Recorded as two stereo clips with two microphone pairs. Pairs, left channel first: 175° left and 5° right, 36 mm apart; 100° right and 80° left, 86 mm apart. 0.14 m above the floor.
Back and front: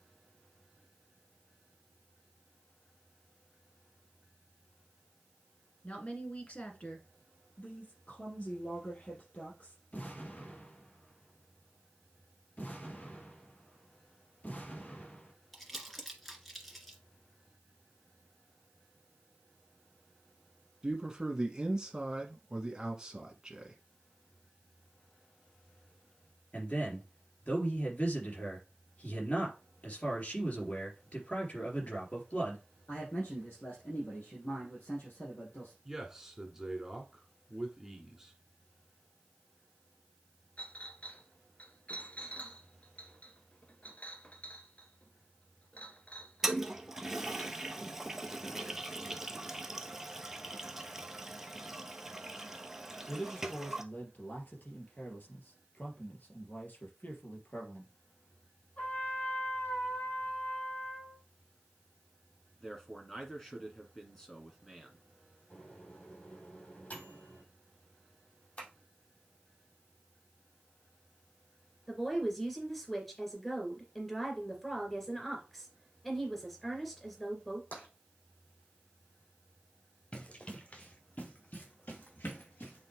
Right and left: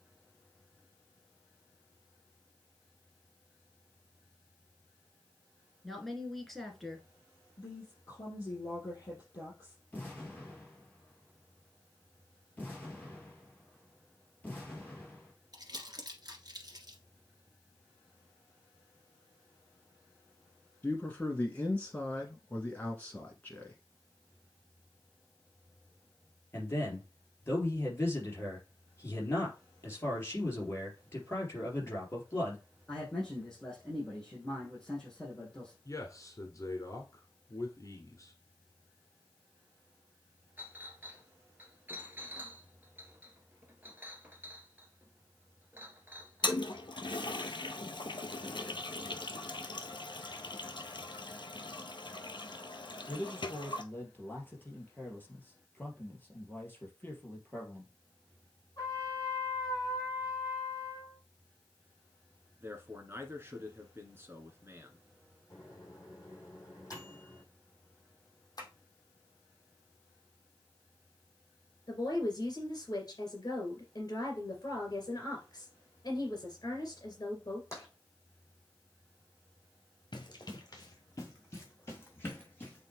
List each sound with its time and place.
5.8 s a woman speaking: 175° left, 1.7 m
7.6 s a woman speaking: 140° right, 4.5 m
9.9 s an explosion: 165° right, 3 m
15.5 s crumpling: 90° left, 1.8 m
20.8 s a man speaking: 55° right, 1.1 m
26.5 s a man speaking: 150° right, 3.5 m
32.9 s a man speaking: straight behind, 4.5 m
35.9 s a man speaking: 80° right, 1.6 m
40.6 s a clink: 145° left, 1.4 m
46.4 s a toilet flushing: 85° right, 0.8 m
53.1 s a man speaking: 165° right, 2.5 m
58.8 s a trumpet: 145° right, 5 m
62.6 s a man speaking: 115° left, 1.9 m
65.5 s a microwave: 145° right, 4.5 m
68.6 s tapping: 140° right, 2.5 m
71.9 s a woman speaking: 115° right, 2 m
77.7 s tapping: 155° right, 4.5 m
80.1 s running footsteps: 130° right, 2.5 m; by 82.9 s 170° right, 4 m